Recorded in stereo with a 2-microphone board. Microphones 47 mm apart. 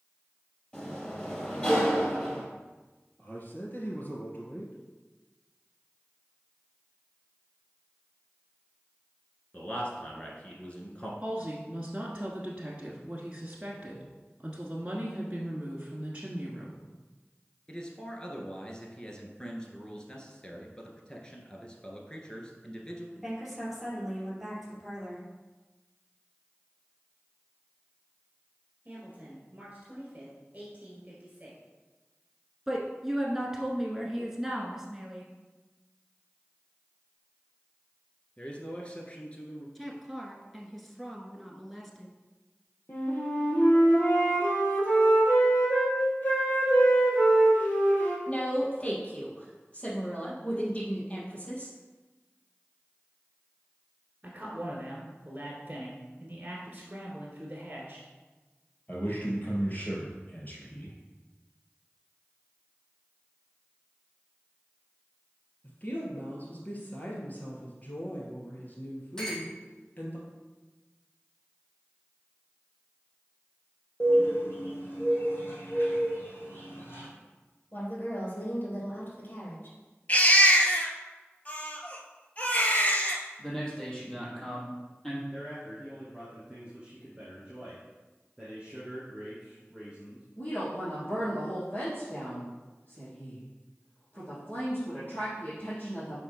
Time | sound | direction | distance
0.7 | a sliding door | 15° left (ahead or behind) | 2.5 m
3.2 | a man speaking | 40° left (ahead or behind) | 2.5 m
9.5 | a man speaking | 25° left (ahead or behind) | 1.6 m
11.2 | a woman speaking | 25° right (ahead or behind) | 1.1 m
17.7 | a man speaking | 20° left (ahead or behind) | 1.3 m
23.2 | a woman speaking | 5° right (ahead or behind) | 3 m
28.9 | a woman speaking | 25° right (ahead or behind) | 2.0 m
32.7 | a woman speaking | 10° right (ahead or behind) | 1.1 m
38.4 | a man speaking | 25° left (ahead or behind) | 1.4 m
39.8 | a woman speaking | 5° left (ahead or behind) | 1.3 m
42.9 | a flute | 40° left (ahead or behind) | 2 m
48.3 | a woman speaking | 25° left (ahead or behind) | 3 m
54.2 | a man speaking | 30° right (ahead or behind) | 1.5 m
58.9 | a man speaking | 35° left (ahead or behind) | 3 m
65.6 | a woman speaking | 35° left (ahead or behind) | 2.5 m
69.2 | a clink | 15° left (ahead or behind) | 2.5 m
74.0 | a bird | 55° left (ahead or behind) | 1.9 m
77.7 | a woman speaking | 45° left (ahead or behind) | 3 m
80.1 | a baby crying | 35° left (ahead or behind) | 1.0 m
83.4 | a man speaking | 10° left (ahead or behind) | 3 m
85.3 | a man speaking | 20° right (ahead or behind) | 3.5 m
90.4 | a woman speaking | 25° left (ahead or behind) | 3.5 m